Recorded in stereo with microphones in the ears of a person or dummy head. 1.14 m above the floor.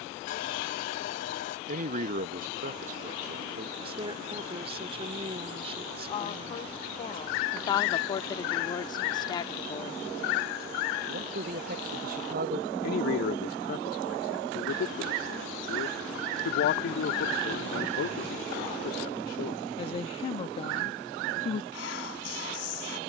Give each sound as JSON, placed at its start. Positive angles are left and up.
{"t": 0.3, "sound": "sawing", "side_deg": 55}
{"t": 1.7, "sound": "a man speaking", "side_deg": -45}
{"t": 3.8, "sound": "a woman speaking", "side_deg": -30}
{"t": 6.1, "sound": "a woman speaking", "side_deg": 30}
{"t": 7.5, "sound": "a woman speaking", "side_deg": 25}
{"t": 11.1, "sound": "a man speaking", "side_deg": -45}
{"t": 12.8, "sound": "a man speaking", "side_deg": 60}
{"t": 19.8, "sound": "a woman speaking", "side_deg": 40}
{"t": 21.7, "sound": "whispering", "side_deg": 80}